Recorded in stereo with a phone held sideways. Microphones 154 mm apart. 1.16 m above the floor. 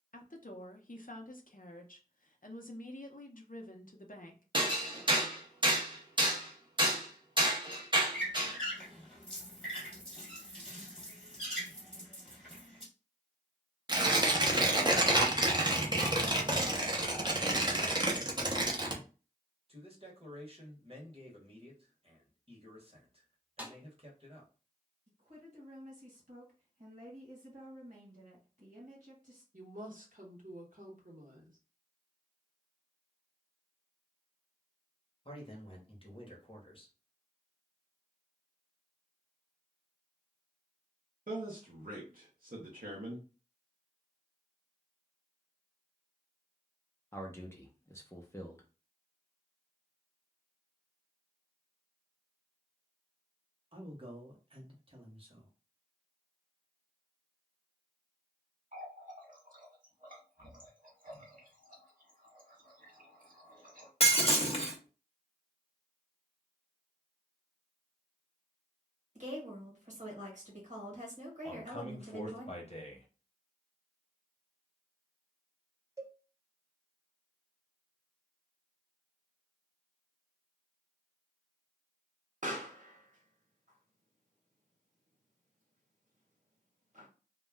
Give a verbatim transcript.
At the door he found his carriage and was immediately driven to the bank. To this declaration, men gave immediate and eager assent, and they have kept it up. He quitted the room as he spoke, and Lady Isabel remained in it, the image of dis- You must come to a compromise. The party then went into winter quarters. First rate, said the chairman. Our duty is fulfilled. I will go and tell him so. The gay world, for so it likes to be called, has no greater element of enjoyment. By day.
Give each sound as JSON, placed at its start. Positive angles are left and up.
{"t": 0.1, "sound": "a woman speaking", "side_deg": 65, "distance_m": 0.5}
{"t": 4.5, "sound": "hammering", "side_deg": -30, "distance_m": 0.6}
{"t": 8.1, "sound": "a squeak", "side_deg": 5, "distance_m": 1.5}
{"t": 13.9, "sound": "tearing paper", "side_deg": -30, "distance_m": 0.6}
{"t": 19.7, "sound": "a man speaking", "side_deg": -40, "distance_m": 1.0}
{"t": 23.6, "sound": "a snare drum", "side_deg": -10, "distance_m": 0.7}
{"t": 25.1, "sound": "a woman speaking", "side_deg": -60, "distance_m": 1.3}
{"t": 29.5, "sound": "a woman speaking", "side_deg": -65, "distance_m": 0.9}
{"t": 35.2, "sound": "a man speaking", "side_deg": 35, "distance_m": 0.9}
{"t": 41.3, "sound": "a man speaking", "side_deg": -70, "distance_m": 0.6}
{"t": 47.1, "sound": "a man speaking", "side_deg": 15, "distance_m": 0.6}
{"t": 53.7, "sound": "a man speaking", "side_deg": -40, "distance_m": 0.8}
{"t": 58.7, "sound": "a running tap", "side_deg": -65, "distance_m": 1.3}
{"t": 64.0, "sound": "breaking glass", "side_deg": 45, "distance_m": 0.7}
{"t": 69.2, "sound": "a woman speaking", "side_deg": -55, "distance_m": 1.3}
{"t": 71.5, "sound": "a man speaking", "side_deg": 45, "distance_m": 0.8}
{"t": 76.0, "sound": "a cowbell", "side_deg": -20, "distance_m": 0.7}
{"t": 82.4, "sound": "a pop", "side_deg": -55, "distance_m": 0.9}